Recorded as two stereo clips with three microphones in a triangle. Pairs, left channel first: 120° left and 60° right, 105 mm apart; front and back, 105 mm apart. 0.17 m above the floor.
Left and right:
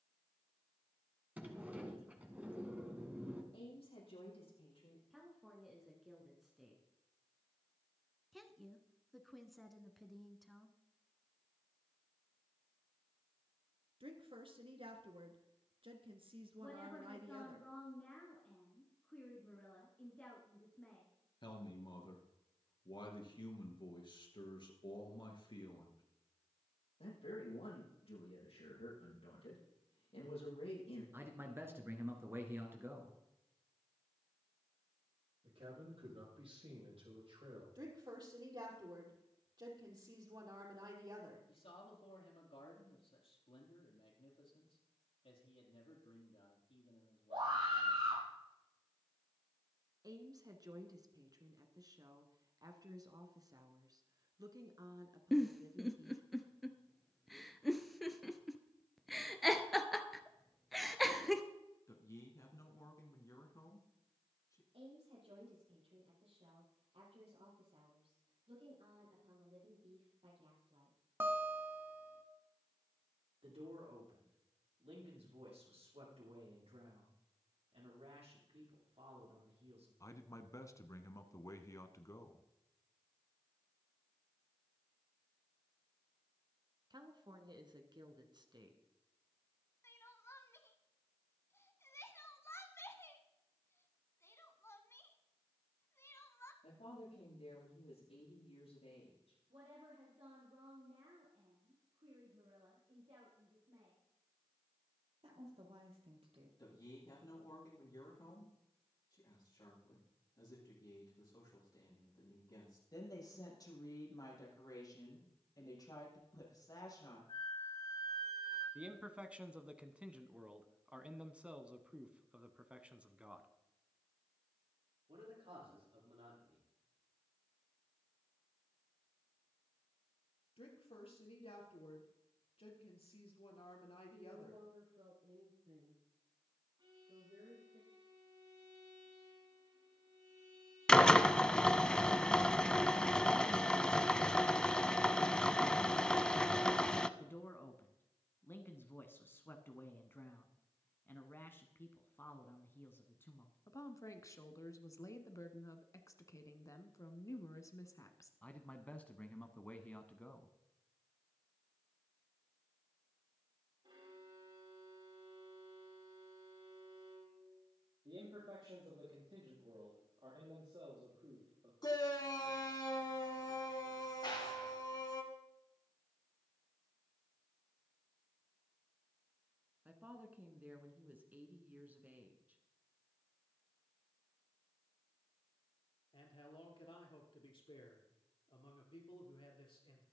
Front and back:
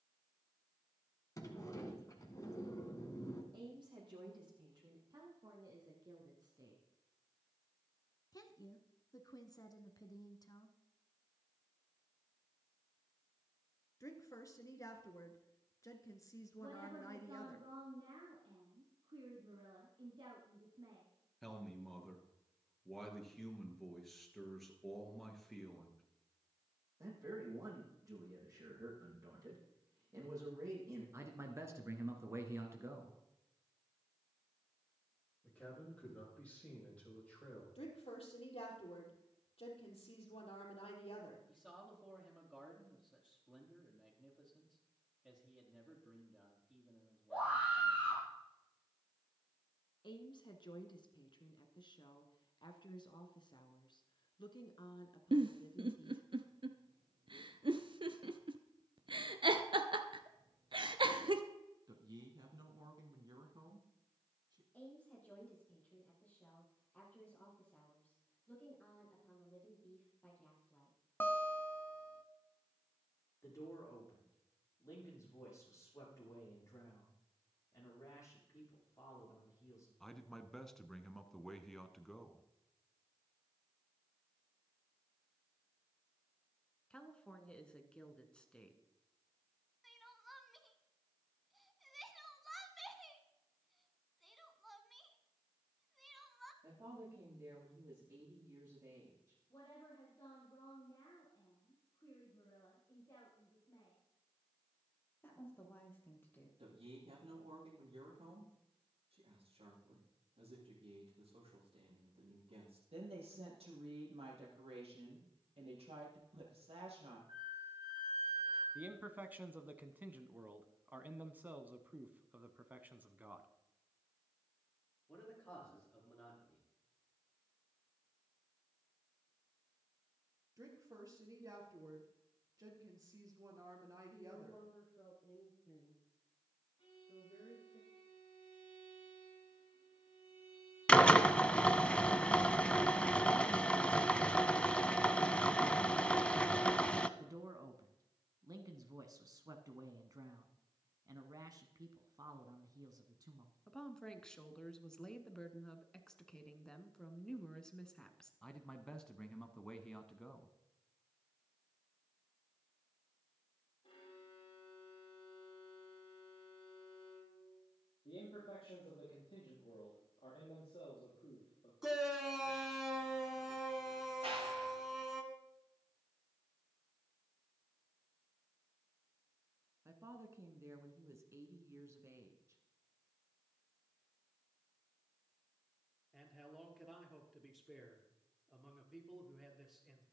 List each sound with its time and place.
1.4 s a sliding door: straight ahead, 1.9 m
3.5 s a woman speaking: 140° left, 6.5 m
5.1 s a woman speaking: 145° right, 2 m
8.3 s a woman speaking: 30° left, 1.5 m
14.0 s a woman speaking: 50° right, 2.0 m
16.6 s a woman speaking: 165° right, 2.5 m
21.4 s a man speaking: 90° left, 3 m
27.0 s a man speaking: 125° left, 6.5 m
31.1 s a man speaking: 120° right, 2.5 m
35.4 s a man speaking: 75° right, 6.5 m
37.8 s a woman speaking: 15° right, 5 m
41.5 s a man speaking: 100° left, 4 m
47.3 s a scream: 80° right, 6 m
50.0 s a woman speaking: 20° right, 1.8 m
55.3 s a giggle: 150° right, 1.0 m
61.9 s a man speaking: 160° left, 2 m
64.7 s a woman speaking: 75° right, 5.5 m
71.2 s a guitar: 30° right, 1.4 m
73.4 s a man speaking: 60° right, 8.5 m
80.0 s a man speaking: 85° left, 1.3 m
86.9 s a woman speaking: 75° right, 1.8 m
89.8 s crying: 90° left, 1.3 m
96.6 s a woman speaking: 125° left, 8.5 m
99.5 s a woman speaking: 55° right, 5 m
105.2 s a woman speaking: 70° right, 5 m
106.6 s a man speaking: 170° left, 7.5 m
112.9 s a woman speaking: 175° left, 6 m
117.3 s a flute: 145° left, 6 m
118.8 s a man speaking: 125° right, 1.2 m
125.1 s a man speaking: 75° right, 8 m
130.6 s a woman speaking: 130° left, 4 m
134.1 s a woman speaking: 65° right, 4.5 m
136.8 s a violin: 25° right, 8.5 m
140.9 s a drill: 55° left, 0.6 m
147.2 s a man speaking: 175° left, 1.2 m
153.7 s a woman speaking: 80° left, 1.4 m
158.4 s a man speaking: 70° left, 1.0 m
163.8 s a violin: 25° right, 7.5 m
168.1 s a man speaking: 25° right, 6 m
171.8 s a shout: 95° left, 2.0 m
174.2 s a clap: 165° left, 8.5 m
179.8 s a woman speaking: 130° right, 1.9 m
186.1 s a man speaking: 90° left, 3.5 m